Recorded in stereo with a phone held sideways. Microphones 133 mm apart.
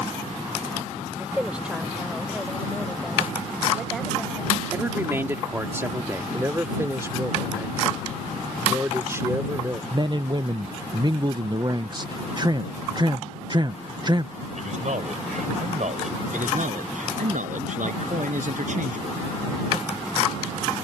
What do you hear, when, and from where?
1.2 s a woman speaking: 10° right (ahead or behind); by 4.5 s centre (ahead or behind)
4.7 s a man speaking: 20° right (ahead or behind)
6.3 s a man speaking: 20° right (ahead or behind)
9.9 s a man speaking: 35° right (ahead or behind)
14.5 s a man speaking: 70° right (ahead or behind)
16.3 s a man speaking: 75° right (ahead or behind)